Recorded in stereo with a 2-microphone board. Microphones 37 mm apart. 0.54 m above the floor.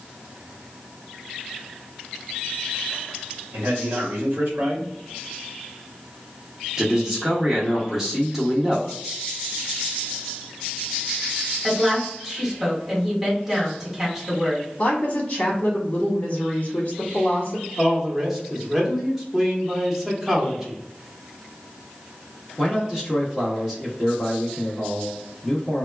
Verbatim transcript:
And has he not reason for his pride? To this discovery I now proceed to lead up. At last she spoke, and he bent down to catch the word. Life is a chaplet of little miseries which the philosopher... All the rest is readily explained by psychology. Why not destroy flowers if thereby we can evolve new forms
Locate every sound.
3.5 s a man speaking: 55° right (ahead or behind), 1.3 m
6.8 s a man speaking: 10° right (ahead or behind), 0.8 m
11.6 s a woman speaking: 10° right (ahead or behind), 1.7 m
14.8 s a woman speaking: 35° left (ahead or behind), 1.1 m
17.8 s a man speaking: 10° right (ahead or behind), 1.1 m
22.6 s a man speaking: 15° right (ahead or behind), 1.2 m